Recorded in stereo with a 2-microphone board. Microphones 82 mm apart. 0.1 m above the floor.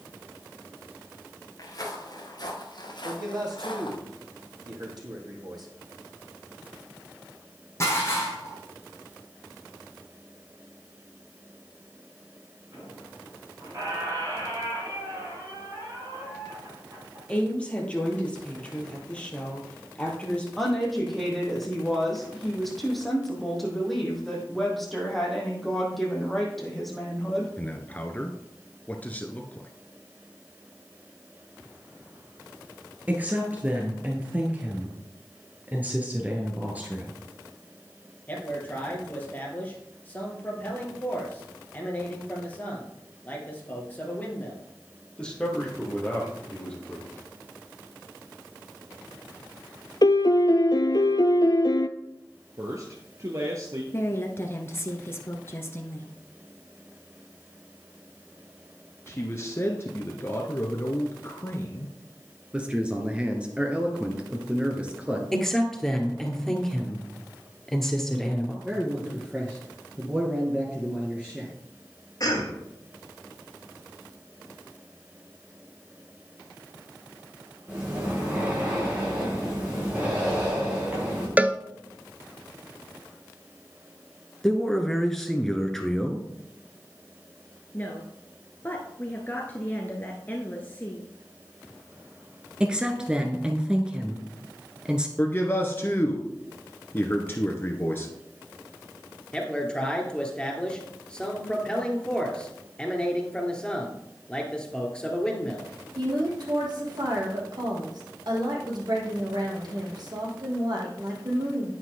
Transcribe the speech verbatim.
And give us two. He heard two or three voices. Ames had joined his patron at the show after, as uneducated as he was, he was too sensible to believe that Webster had any God-given right to his manhood. And that powder? What does it look like? Accept then and thank him, insisted Anne of Austria. Kepler tried to establish some propelling force emanating from the sun, like the spokes of a windmill. Discovery from without, he was approved. First, to lay asleep. Mary looked at him to see if he spoke jestingly. She was said to be the daughter of an old crane. Blisters on the hands are eloquent of the nervous clutch. Accept then and thank him, insisted Annabelle. Mary looked refreshed. The boy ran back to the miner's shed. They were a very singular trio. No, but we have got to the end of that endless sea. Accept then and thank him. And forgive us too. He heard two or three voices. Kepler tried to establish some propelling force emanating from the sun, like the spokes of a windmill. He moved towards the fire but paused. A light was breaking around him, soft and white like the moon.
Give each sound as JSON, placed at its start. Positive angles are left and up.
{"t": 1.6, "sound": "footsteps", "side_deg": 45, "distance_m": 4.0}
{"t": 3.0, "sound": "a man speaking", "side_deg": -60, "distance_m": 3.5}
{"t": 7.8, "sound": "dishes clattering", "side_deg": 35, "distance_m": 4.0}
{"t": 12.7, "sound": "a squeak", "side_deg": -40, "distance_m": 6.5}
{"t": 17.3, "sound": "a woman speaking", "side_deg": 15, "distance_m": 2.5}
{"t": 20.6, "sound": "a woman speaking", "side_deg": 0, "distance_m": 3.5}
{"t": 27.6, "sound": "a man speaking", "side_deg": 20, "distance_m": 1.2}
{"t": 33.1, "sound": "a woman speaking", "side_deg": -20, "distance_m": 1.6}
{"t": 38.3, "sound": "a man speaking", "side_deg": 20, "distance_m": 3.0}
{"t": 45.2, "sound": "a man speaking", "side_deg": 10, "distance_m": 2.5}
{"t": 50.0, "sound": "a piano", "side_deg": 60, "distance_m": 0.5}
{"t": 52.6, "sound": "a man speaking", "side_deg": -40, "distance_m": 1.4}
{"t": 53.9, "sound": "a woman speaking", "side_deg": 30, "distance_m": 1.3}
{"t": 59.1, "sound": "a man speaking", "side_deg": 30, "distance_m": 1.3}
{"t": 62.5, "sound": "a man speaking", "side_deg": -15, "distance_m": 1.7}
{"t": 65.3, "sound": "a woman speaking", "side_deg": 5, "distance_m": 2.0}
{"t": 68.6, "sound": "a man speaking", "side_deg": -15, "distance_m": 1.8}
{"t": 72.2, "sound": "a cough", "side_deg": 50, "distance_m": 6.0}
{"t": 77.7, "sound": "breathing", "side_deg": -20, "distance_m": 5.5}
{"t": 81.4, "sound": "a cowbell", "side_deg": -20, "distance_m": 0.5}
{"t": 84.4, "sound": "a man speaking", "side_deg": 5, "distance_m": 1.1}
{"t": 87.7, "sound": "a woman speaking", "side_deg": 20, "distance_m": 1.3}
{"t": 92.6, "sound": "a woman speaking", "side_deg": -10, "distance_m": 1.1}
{"t": 95.2, "sound": "a man speaking", "side_deg": 25, "distance_m": 1.3}
{"t": 99.3, "sound": "a man speaking", "side_deg": 10, "distance_m": 2.0}
{"t": 106.0, "sound": "a woman speaking", "side_deg": -55, "distance_m": 4.5}